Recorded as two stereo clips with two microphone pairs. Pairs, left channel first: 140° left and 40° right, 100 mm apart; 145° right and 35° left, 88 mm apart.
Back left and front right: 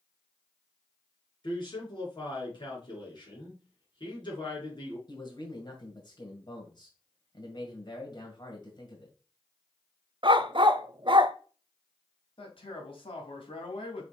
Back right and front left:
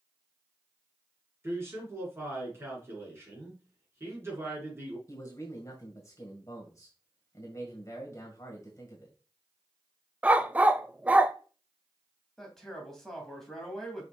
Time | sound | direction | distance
1.4 | a man speaking | 100° left | 4 m
5.1 | a man speaking | 170° left | 1.8 m
10.2 | a dog barking | 30° right | 0.6 m
12.4 | a man speaking | 130° left | 2.5 m